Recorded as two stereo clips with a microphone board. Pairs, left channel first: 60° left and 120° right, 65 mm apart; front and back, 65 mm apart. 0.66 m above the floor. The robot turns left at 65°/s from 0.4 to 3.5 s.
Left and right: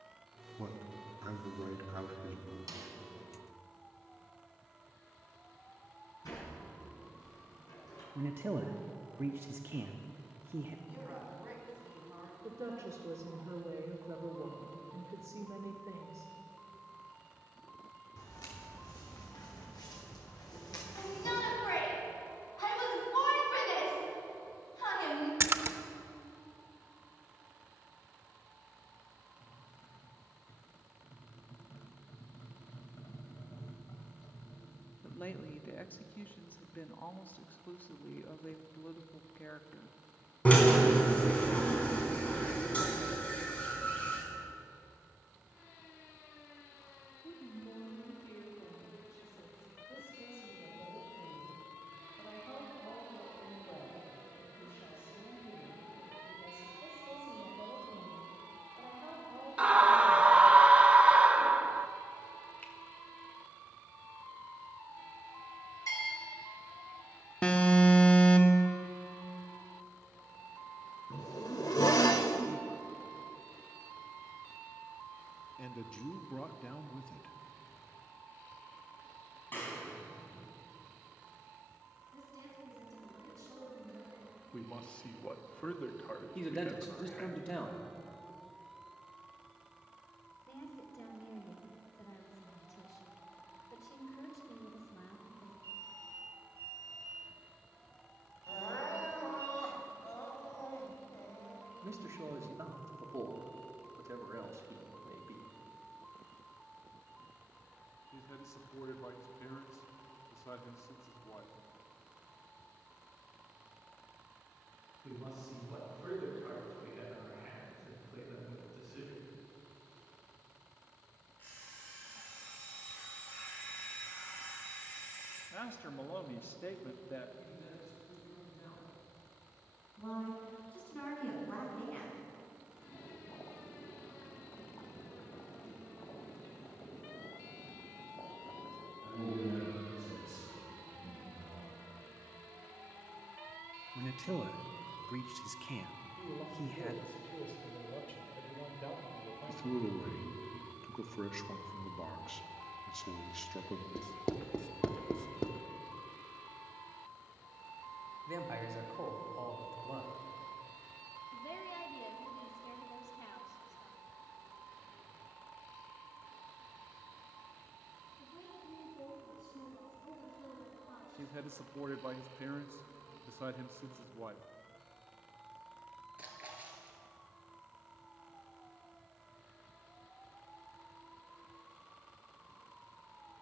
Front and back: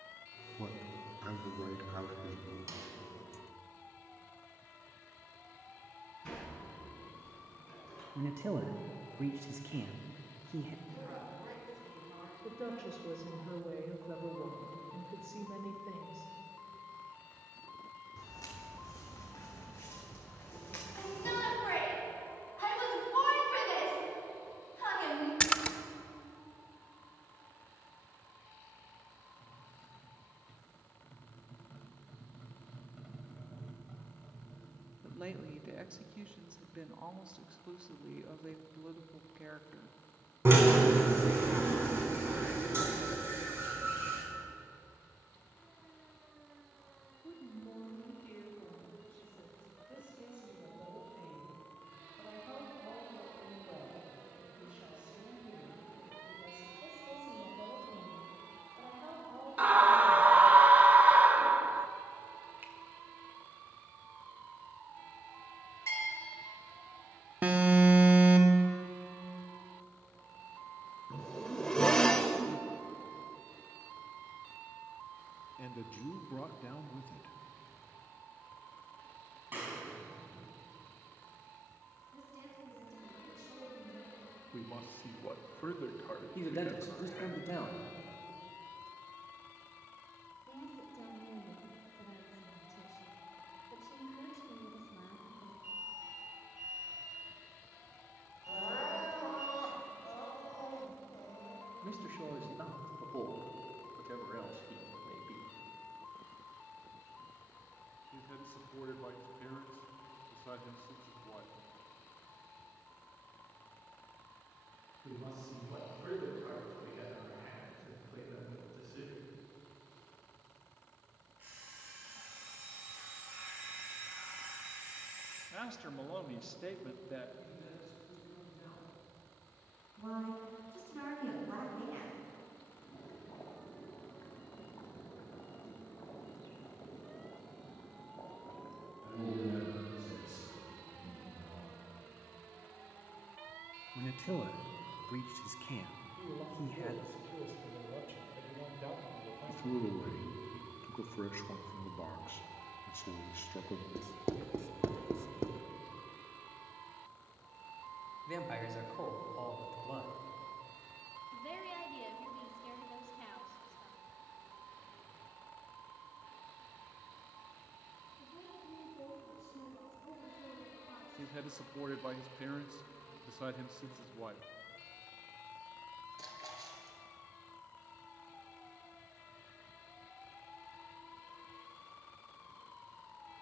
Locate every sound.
0.6 s a man speaking: 65° right, 1.5 m; by 2.6 s 165° left, 1.5 m
2.7 s a snare drum: 140° right, 2 m; by 2.9 s 155° right, 2 m
6.2 s a sliding door: 80° left, 6 m
8.2 s a man speaking: 155° right, 0.8 m
10.9 s a woman speaking: 175° left, 4.5 m
12.4 s a woman speaking: 140° right, 1.5 m
18.2 s footsteps: 30° left, 5 m; by 21.6 s 75° left, 5.5 m
20.9 s a shout: 60° left, 6.5 m
25.4 s a splash: 70° right, 0.7 m
29.4 s cutlery clinking: 100° left, 1.8 m
35.0 s a woman speaking: 115° left, 0.7 m
40.5 s a drill: 130° left, 3.5 m
47.2 s a woman speaking: 60° left, 1.7 m
49.9 s a woman speaking: 110° left, 3 m
56.8 s a woman speaking: 165° right, 2.5 m
59.6 s a scream: 165° right, 0.5 m
62.6 s a finger snap: 125° left, 1.6 m
65.9 s a bell: 45° left, 5.5 m
67.4 s an alarm: 125° left, 1.0 m
71.1 s a zipper: 80° left, 0.8 m
75.6 s a man speaking: 10° left, 0.6 m
79.5 s a clap: 120° left, 5 m
82.1 s a woman speaking: 155° right, 5.5 m
84.5 s a man speaking: 5° left, 0.9 m
86.3 s a man speaking: straight ahead, 1.2 m
90.5 s a woman speaking: 30° left, 1.7 m
95.6 s an alarm: 170° right, 6.5 m
98.5 s crying: 20° left, 2.5 m
101.8 s a man speaking: 135° right, 1.5 m
108.1 s a man speaking: 55° left, 1.3 m
115.0 s a man speaking: 160° left, 7.5 m
121.4 s an alarm clock: 120° left, 6.5 m
125.5 s a man speaking: 75° left, 1.1 m
127.4 s a man speaking: 30° left, 6 m
130.0 s a woman speaking: 130° left, 6 m
132.8 s boiling: 30° left, 3 m
139.0 s a man speaking: 160° right, 5 m
143.9 s a man speaking: 30° right, 0.6 m
146.2 s a man speaking: 130° left, 2 m
149.5 s a man speaking: 15° right, 0.9 m
153.9 s writing: 140° left, 0.6 m
158.3 s a man speaking: 85° right, 1.5 m
161.3 s a woman speaking: 75° left, 1.5 m
168.2 s a woman speaking: 45° left, 6.5 m
171.2 s a man speaking: 115° right, 0.6 m
176.2 s a splash: 175° left, 2.5 m